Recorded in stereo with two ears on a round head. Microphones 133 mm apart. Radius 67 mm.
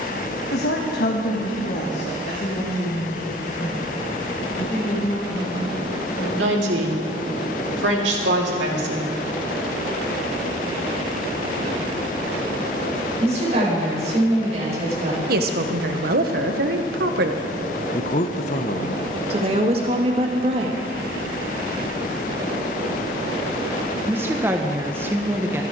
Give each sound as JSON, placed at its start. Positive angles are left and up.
{"t": 0.5, "sound": "a woman speaking", "side_deg": 75, "distance_m": 1.1}
{"t": 6.4, "sound": "a woman speaking", "side_deg": -85, "distance_m": 2.5}
{"t": 13.2, "sound": "a woman speaking", "side_deg": -45, "distance_m": 5.0}
{"t": 15.3, "sound": "a woman speaking", "side_deg": -70, "distance_m": 1.1}
{"t": 17.9, "sound": "a man speaking", "side_deg": 50, "distance_m": 0.8}
{"t": 19.3, "sound": "a woman speaking", "side_deg": -35, "distance_m": 1.7}
{"t": 24.1, "sound": "a woman speaking", "side_deg": -15, "distance_m": 0.8}